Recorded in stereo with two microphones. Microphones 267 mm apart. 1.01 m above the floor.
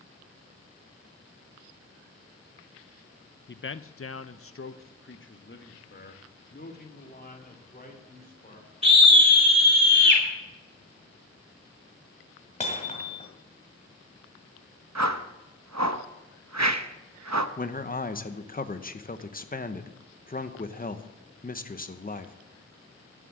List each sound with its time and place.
3.5 s a man speaking: 40° left (ahead or behind), 0.6 m; by 8.7 s 30° left (ahead or behind), 3 m
8.8 s a scream: 20° right (ahead or behind), 3 m
12.6 s hammering: 25° left (ahead or behind), 1.9 m
14.9 s a whoosh: 75° right (ahead or behind), 0.7 m
17.6 s a man speaking: 30° left (ahead or behind), 0.9 m